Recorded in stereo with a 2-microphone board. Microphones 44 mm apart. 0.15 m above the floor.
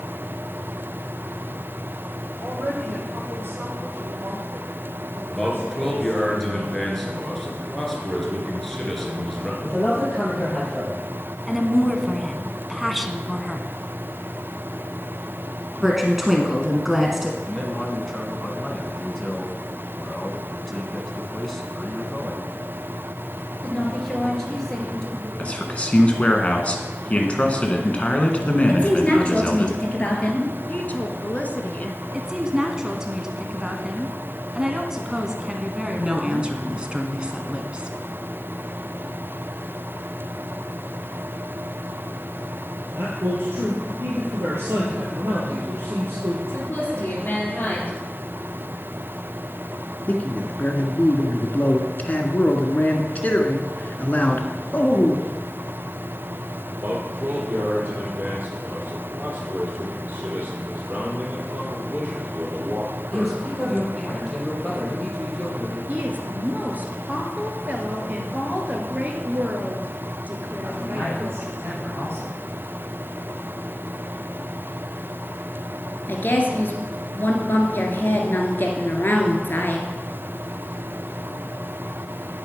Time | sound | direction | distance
2.4 | a woman speaking | 55° right (ahead or behind) | 5 m
5.3 | a man speaking | 10° left (ahead or behind) | 2.5 m
9.6 | a man speaking | 20° left (ahead or behind) | 4 m
11.5 | a woman speaking | centre (ahead or behind) | 1.0 m
15.8 | a woman speaking | 5° right (ahead or behind) | 1.2 m
17.4 | a man speaking | 5° left (ahead or behind) | 1.3 m
23.6 | a woman speaking | 15° left (ahead or behind) | 3 m
25.4 | a man speaking | 30° left (ahead or behind) | 1.5 m
28.7 | a woman speaking | 25° left (ahead or behind) | 2.5 m
30.7 | a woman speaking | 40° left (ahead or behind) | 1.3 m
32.1 | a woman speaking | 15° right (ahead or behind) | 1.0 m
36.0 | a woman speaking | 25° right (ahead or behind) | 1.4 m
43.0 | a man speaking | 60° right (ahead or behind) | 3 m
46.5 | a woman speaking | 30° left (ahead or behind) | 4.5 m
50.1 | a man speaking | 40° left (ahead or behind) | 1.5 m
56.8 | a man speaking | 50° right (ahead or behind) | 3.5 m
63.1 | a man speaking | 5° left (ahead or behind) | 5.5 m
65.9 | a woman speaking | 40° right (ahead or behind) | 2 m
70.6 | a man speaking | 65° right (ahead or behind) | 3.5 m
76.1 | a woman speaking | 50° left (ahead or behind) | 1.9 m